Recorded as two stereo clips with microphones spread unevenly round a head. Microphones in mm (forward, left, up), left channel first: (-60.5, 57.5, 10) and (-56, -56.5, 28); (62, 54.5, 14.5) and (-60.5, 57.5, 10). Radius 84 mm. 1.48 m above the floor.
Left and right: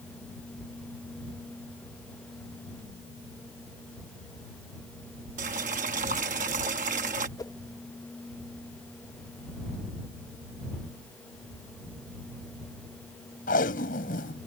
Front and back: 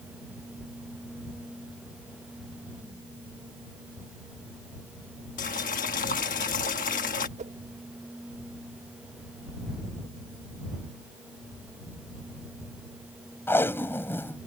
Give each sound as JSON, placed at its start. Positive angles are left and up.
{"t": 5.4, "sound": "boiling", "azimuth_deg": -45}
{"t": 7.4, "sound": "a whoosh", "azimuth_deg": 150}
{"t": 13.5, "sound": "tape being pulled", "azimuth_deg": 70}